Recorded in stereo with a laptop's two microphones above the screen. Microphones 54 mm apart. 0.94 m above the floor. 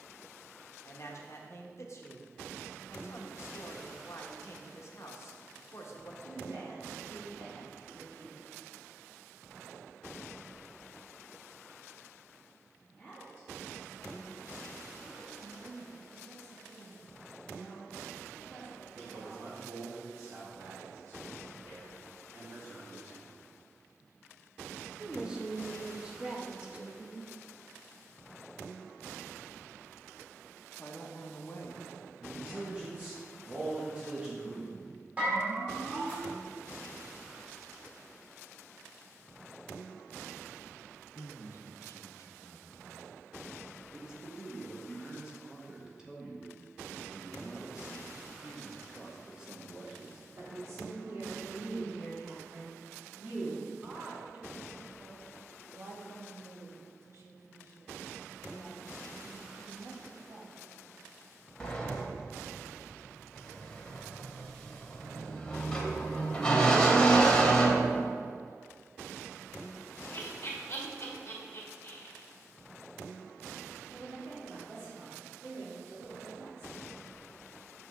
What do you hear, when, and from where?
0.8 s a man speaking: 55° left (ahead or behind), 1.2 m
6.2 s a woman speaking: 55° right (ahead or behind), 2 m
12.8 s a woman speaking: 5° right (ahead or behind), 1.6 m
18.9 s a man speaking: 70° right (ahead or behind), 1.6 m
25.0 s a woman speaking: 15° right (ahead or behind), 1.4 m
30.8 s a woman speaking: 40° left (ahead or behind), 1.1 m
32.2 s a man speaking: 25° right (ahead or behind), 1.2 m
35.2 s a bell: 25° right (ahead or behind), 3 m
41.1 s a man speaking: 60° left (ahead or behind), 0.7 m
43.9 s a man speaking: 10° right (ahead or behind), 1.0 m
50.4 s a woman speaking: 65° right (ahead or behind), 2.5 m
53.8 s a woman speaking: 30° right (ahead or behind), 0.8 m
55.6 s a woman speaking: 60° right (ahead or behind), 1.6 m
61.6 s a sliding door: 15° left (ahead or behind), 1.6 m
70.0 s laughter: 40° left (ahead or behind), 2.0 m
73.9 s a woman speaking: 50° right (ahead or behind), 2.5 m